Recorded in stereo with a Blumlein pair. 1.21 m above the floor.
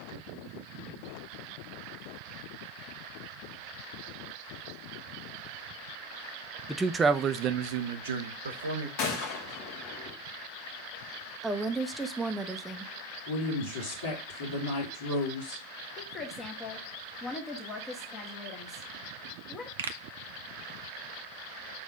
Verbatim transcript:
The two travelers then resumed their journey, performing... Oh, and there's just one other thing. William's respect for the knight rose. Take, for example, one of the Dwarkist graduatums. What?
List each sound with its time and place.
6.7 s a man speaking: 5° left, 0.6 m; by 8.9 s 75° right, 1.2 m
9.0 s a gunshot: 45° left, 1.7 m
11.4 s a woman speaking: 5° right, 0.9 m
13.3 s a woman speaking: 60° left, 2 m
16.0 s a woman speaking: 20° left, 1.5 m
19.8 s a pop: 65° right, 0.8 m